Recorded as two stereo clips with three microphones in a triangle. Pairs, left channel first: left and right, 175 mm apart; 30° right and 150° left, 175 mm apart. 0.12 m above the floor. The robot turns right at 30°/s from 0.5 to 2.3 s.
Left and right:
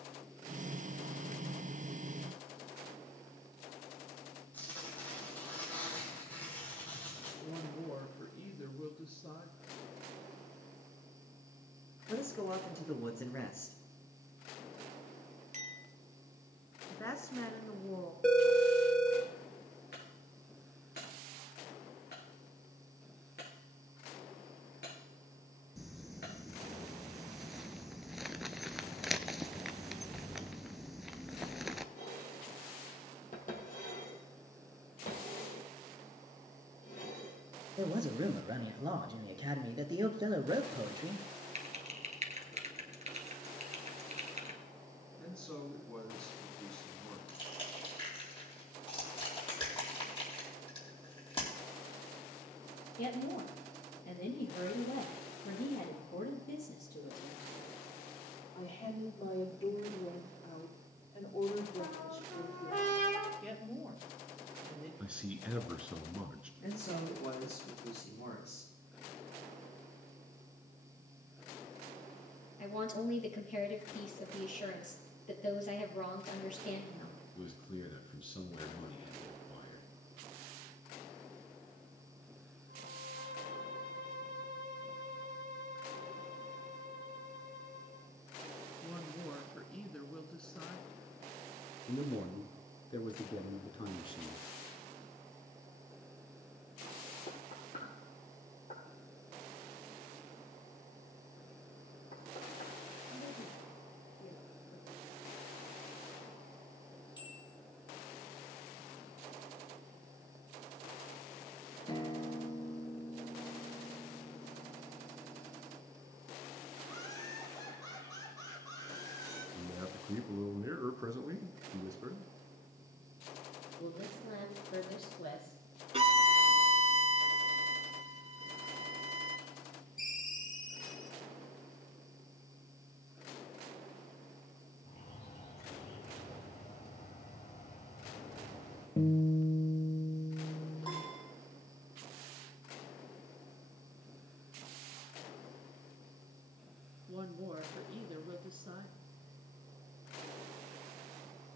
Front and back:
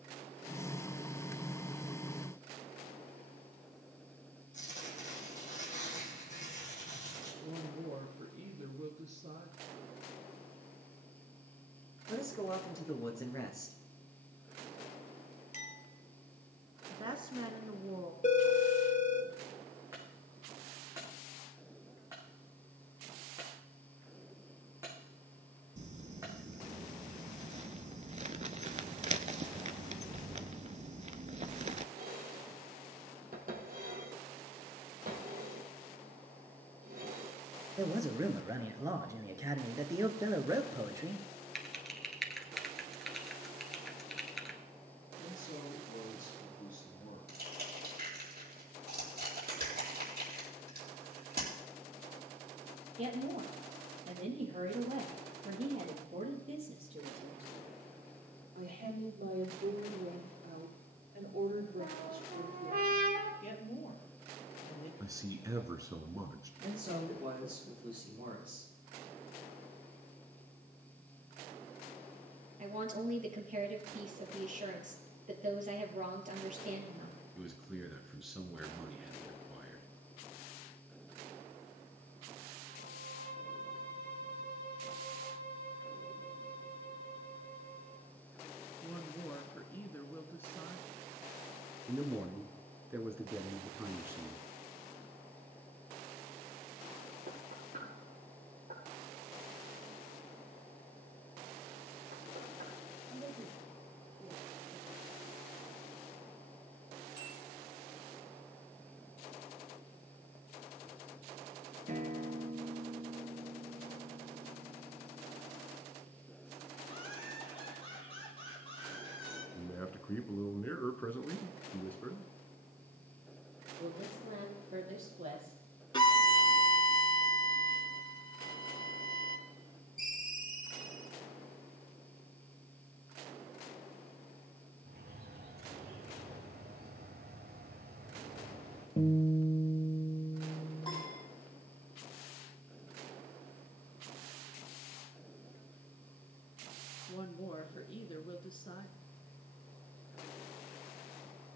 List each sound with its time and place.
4.5 s tearing paper: 10° left, 2.5 m
7.4 s a woman speaking: 140° left, 1.8 m
12.1 s a man speaking: 25° left, 1.7 m
15.5 s a clink: 60° right, 1.6 m
16.9 s a woman speaking: 145° left, 1.3 m
18.2 s a phone ringing: 5° left, 1.4 m
19.9 s a clunk: 80° left, 5 m
25.8 s crumpling: straight behind, 0.6 m
31.9 s dishes clattering: 125° left, 2.5 m
37.8 s a man speaking: 145° right, 1.5 m
41.5 s typing on a keyboard: 120° right, 1.5 m
45.2 s a man speaking: 10° left, 5.5 m
47.3 s crushing: 145° left, 4 m
53.0 s a woman speaking: 105° left, 4 m
58.5 s a woman speaking: 140° left, 5 m
61.8 s a trumpet: 135° left, 3.5 m
63.4 s a woman speaking: straight ahead, 3.5 m
65.0 s a man speaking: 165° right, 1.5 m
66.6 s a man speaking: 90° left, 5 m
72.6 s a woman speaking: 120° left, 3 m
77.3 s a man speaking: 65° left, 1.6 m
82.7 s a violin: 120° left, 4 m
88.8 s a woman speaking: 15° left, 1.1 m
91.9 s a man speaking: 90° left, 1.3 m
97.3 s knocking: 120° left, 6 m
103.1 s a woman speaking: 75° left, 2.5 m
107.2 s a bell: 150° left, 3.5 m
111.9 s a guitar: 145° left, 0.9 m
116.8 s laughter: 25° left, 3.5 m
119.5 s a man speaking: 85° right, 1.0 m
123.8 s a woman speaking: 115° left, 4 m
125.9 s a violin: 70° right, 0.7 m
130.0 s a ringtone: 120° left, 3 m
134.8 s a bird: 135° left, 1.5 m
139.0 s a guitar: 20° left, 0.8 m
140.8 s a piano: 30° left, 2.5 m
147.1 s a woman speaking: 60° right, 1.2 m